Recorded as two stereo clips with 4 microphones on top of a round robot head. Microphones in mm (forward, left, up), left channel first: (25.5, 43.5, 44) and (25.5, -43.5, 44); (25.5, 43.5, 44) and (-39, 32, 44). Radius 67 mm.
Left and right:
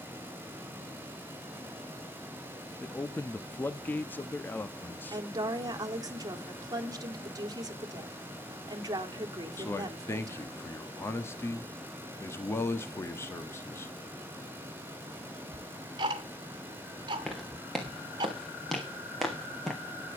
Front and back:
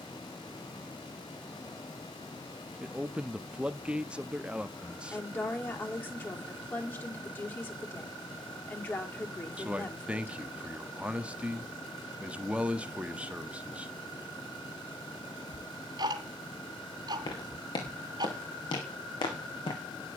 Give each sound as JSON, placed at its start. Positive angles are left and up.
{"t": 2.8, "sound": "a man speaking", "azimuth_deg": 135, "distance_m": 0.6}
{"t": 5.1, "sound": "a woman speaking", "azimuth_deg": -50, "distance_m": 2.0}
{"t": 9.6, "sound": "a man speaking", "azimuth_deg": 130, "distance_m": 1.5}
{"t": 15.5, "sound": "ticking", "azimuth_deg": -140, "distance_m": 1.5}
{"t": 17.3, "sound": "footsteps", "azimuth_deg": 5, "distance_m": 4.0}